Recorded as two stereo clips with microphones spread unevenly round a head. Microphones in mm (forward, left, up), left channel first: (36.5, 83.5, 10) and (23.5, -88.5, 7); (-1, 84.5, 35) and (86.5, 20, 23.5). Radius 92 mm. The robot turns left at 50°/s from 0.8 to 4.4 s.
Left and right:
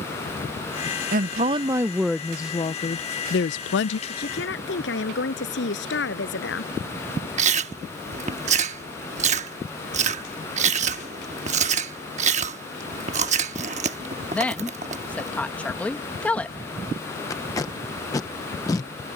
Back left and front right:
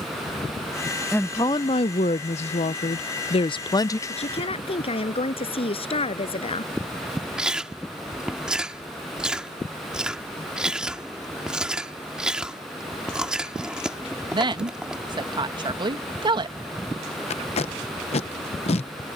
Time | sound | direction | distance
1.1 | a woman speaking | 135° right | ?
4.1 | a woman speaking | 130° left | ?
7.4 | chewing | 125° right | ?
14.3 | a woman speaking | 5° left | ?
17.3 | tape being pulled | 155° left | ?